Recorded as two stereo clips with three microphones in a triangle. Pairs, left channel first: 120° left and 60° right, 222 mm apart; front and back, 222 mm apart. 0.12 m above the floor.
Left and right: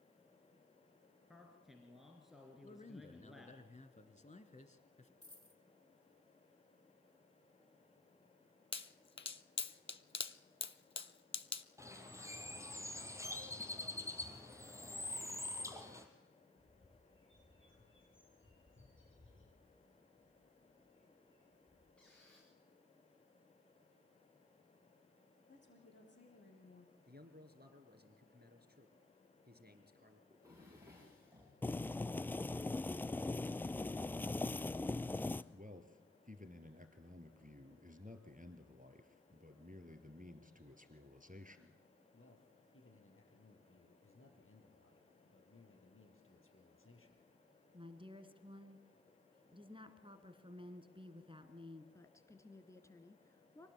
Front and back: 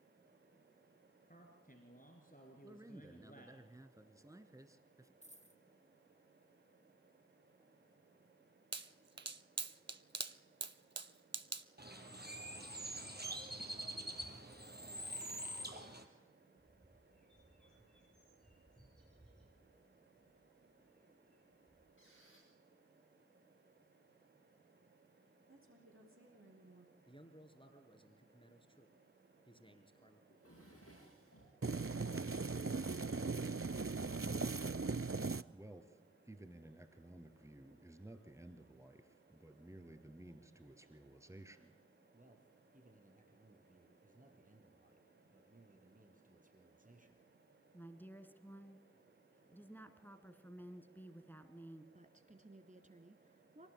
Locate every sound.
1.3 s a man speaking: 25° left, 2 m
2.6 s a man speaking: 120° left, 1.3 m
5.2 s a dropped coin: 60° right, 2 m
8.7 s a pop: 145° left, 0.6 m
11.8 s a bird: 135° right, 2.5 m
16.6 s a bird: 85° left, 9 m
22.0 s a squeak: 35° left, 7 m
25.5 s a woman speaking: 155° left, 6 m
27.1 s a man speaking: 60° right, 2.5 m
30.3 s a drawer: 15° left, 7.5 m
31.6 s boiling: 160° right, 0.5 m
35.5 s a man speaking: 105° right, 2.0 m
42.1 s a man speaking: 130° left, 3.5 m
47.7 s a woman speaking: 70° right, 1.4 m
52.0 s a woman speaking: 175° right, 1.4 m